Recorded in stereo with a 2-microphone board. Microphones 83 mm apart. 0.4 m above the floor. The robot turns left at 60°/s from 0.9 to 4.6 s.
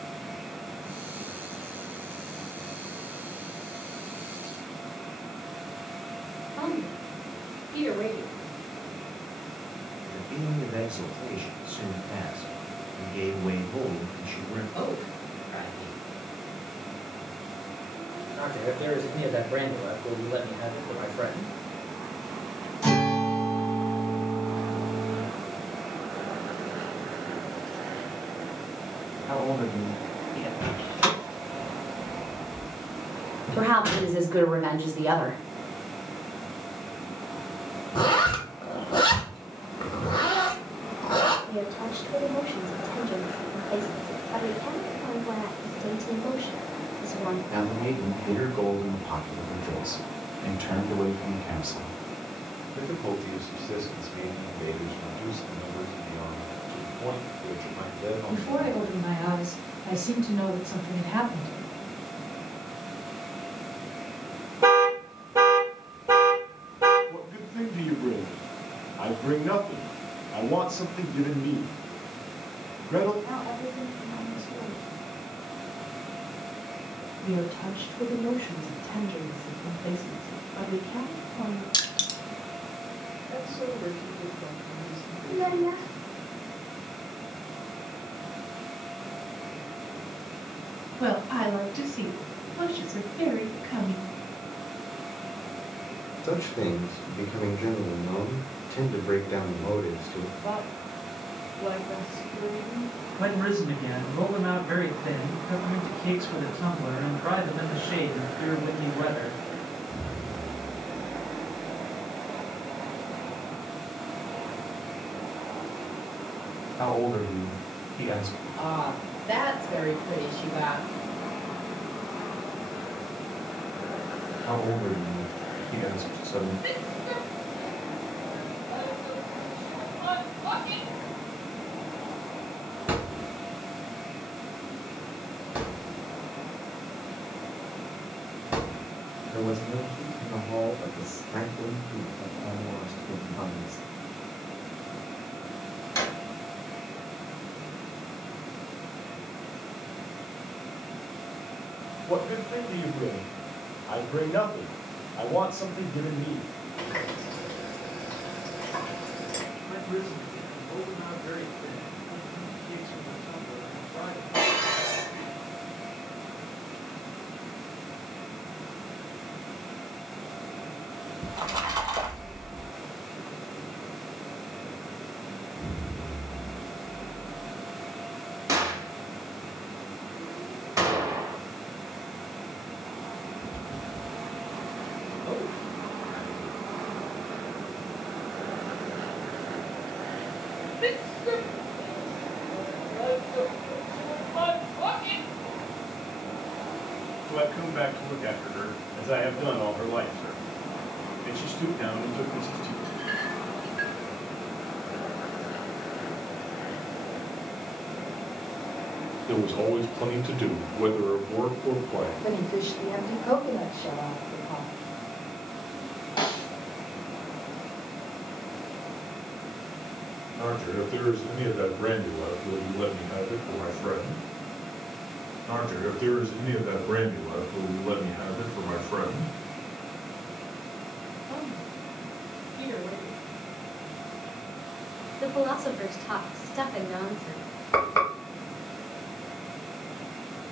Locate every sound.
6.5 s a woman speaking: 15° left (ahead or behind), 1.5 m
10.1 s a man speaking: 15° right (ahead or behind), 0.8 m
14.7 s a man speaking: 25° left (ahead or behind), 1.5 m
18.4 s a man speaking: 35° right (ahead or behind), 1.0 m
22.8 s a guitar: 10° left (ahead or behind), 1.8 m
29.3 s a man speaking: centre (ahead or behind), 1.0 m
30.6 s a door slam: 20° right (ahead or behind), 2.0 m
33.6 s a woman speaking: 30° right (ahead or behind), 1.0 m
38.0 s a zipper: 65° left (ahead or behind), 0.7 m
41.5 s a woman speaking: centre (ahead or behind), 2.5 m
47.5 s a man speaking: 20° right (ahead or behind), 1.4 m
52.8 s a man speaking: 40° right (ahead or behind), 1.0 m
58.3 s a woman speaking: 15° right (ahead or behind), 1.1 m
64.6 s an alarm: 35° right (ahead or behind), 0.7 m
67.1 s a man speaking: 10° left (ahead or behind), 1.8 m
73.2 s a woman speaking: 30° right (ahead or behind), 1.5 m
77.2 s a woman speaking: 20° left (ahead or behind), 2 m
81.7 s crushing: 65° left (ahead or behind), 0.5 m
83.2 s a woman speaking: 40° right (ahead or behind), 1.0 m
85.3 s a child speaking: 45° right (ahead or behind), 0.6 m
91.0 s a woman speaking: 5° right (ahead or behind), 2 m
96.2 s a man speaking: 35° left (ahead or behind), 0.9 m
100.4 s a woman speaking: 25° left (ahead or behind), 1.2 m
103.2 s a man speaking: 5° right (ahead or behind), 2 m
109.9 s an explosion: centre (ahead or behind), 1.4 m
116.8 s a man speaking: 30° left (ahead or behind), 1.2 m
118.5 s a woman speaking: 15° left (ahead or behind), 2.5 m
124.5 s a man speaking: 30° left (ahead or behind), 1.5 m
126.6 s a woman speaking: 35° right (ahead or behind), 1.1 m
132.9 s a thud: 20° right (ahead or behind), 0.9 m
139.3 s a man speaking: centre (ahead or behind), 1.2 m
145.9 s a drawer: 40° left (ahead or behind), 1.1 m
152.1 s a man speaking: 25° left (ahead or behind), 1.3 m
156.8 s a running tap: 15° left (ahead or behind), 1.3 m
159.7 s a man speaking: 25° left (ahead or behind), 0.9 m
164.3 s dishes clattering: 15° left (ahead or behind), 1.8 m
171.2 s a splash: 55° right (ahead or behind), 0.8 m
175.6 s an explosion: centre (ahead or behind), 1.3 m
178.5 s a gunshot: 40° right (ahead or behind), 0.7 m
183.4 s footsteps: 5° right (ahead or behind), 1.8 m; by 185.6 s 10° left (ahead or behind), 3.5 m
185.2 s a man speaking: 15° left (ahead or behind), 2.5 m
190.8 s a woman speaking: 20° left (ahead or behind), 1.3 m
197.3 s a man speaking: 15° right (ahead or behind), 2 m
202.8 s a clink: 15° right (ahead or behind), 1.2 m
209.3 s a man speaking: 15° right (ahead or behind), 0.8 m
212.2 s a woman speaking: 40° left (ahead or behind), 1.0 m
216.2 s a snare drum: 75° left (ahead or behind), 0.9 m
220.4 s a man speaking: 5° right (ahead or behind), 2.5 m
225.5 s a man speaking: 20° right (ahead or behind), 1.7 m
231.3 s a woman speaking: 25° right (ahead or behind), 1.6 m
235.2 s a woman speaking: centre (ahead or behind), 2 m
237.7 s frying: 30° left (ahead or behind), 1.3 m